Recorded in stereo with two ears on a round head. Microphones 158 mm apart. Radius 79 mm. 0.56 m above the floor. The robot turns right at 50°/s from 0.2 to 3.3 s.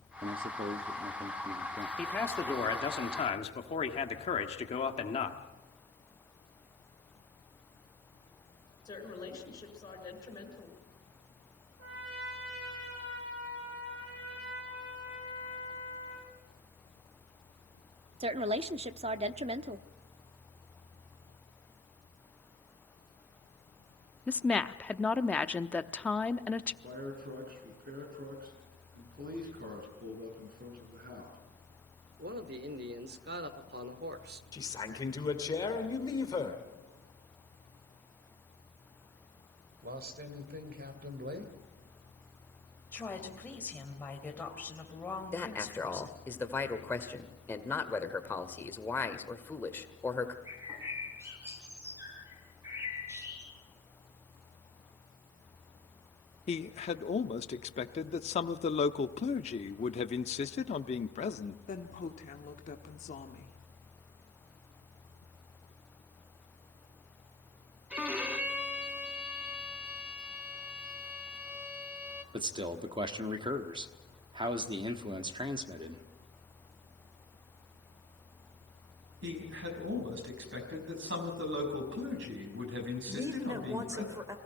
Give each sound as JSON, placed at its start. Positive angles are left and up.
{"t": 0.2, "sound": "a man speaking", "azimuth_deg": -120, "distance_m": 0.8}
{"t": 2.0, "sound": "a man speaking", "azimuth_deg": 5, "distance_m": 1.4}
{"t": 8.8, "sound": "a woman speaking", "side_deg": 25, "distance_m": 6.0}
{"t": 11.8, "sound": "a trumpet", "side_deg": -80, "distance_m": 8.5}
{"t": 18.2, "sound": "a woman speaking", "side_deg": -35, "distance_m": 0.7}
{"t": 24.3, "sound": "a woman speaking", "side_deg": 10, "distance_m": 0.6}
{"t": 26.8, "sound": "a man speaking", "side_deg": -55, "distance_m": 5.5}
{"t": 32.2, "sound": "a man speaking", "side_deg": -60, "distance_m": 1.4}
{"t": 34.5, "sound": "a man speaking", "side_deg": 25, "distance_m": 2.5}
{"t": 39.8, "sound": "a man speaking", "side_deg": -55, "distance_m": 2.5}
{"t": 42.9, "sound": "a woman speaking", "side_deg": 10, "distance_m": 3.5}
{"t": 45.3, "sound": "a man speaking", "side_deg": 10, "distance_m": 1.5}
{"t": 50.5, "sound": "a bird", "side_deg": -15, "distance_m": 5.0}
{"t": 56.5, "sound": "a man speaking", "side_deg": 40, "distance_m": 0.7}
{"t": 61.7, "sound": "a woman speaking", "side_deg": 45, "distance_m": 1.1}
{"t": 67.9, "sound": "a violin", "side_deg": -10, "distance_m": 1.2}
{"t": 72.3, "sound": "a man speaking", "side_deg": -25, "distance_m": 1.2}
{"t": 79.2, "sound": "a man speaking", "side_deg": -75, "distance_m": 4.5}
{"t": 83.1, "sound": "a woman speaking", "side_deg": -15, "distance_m": 2.0}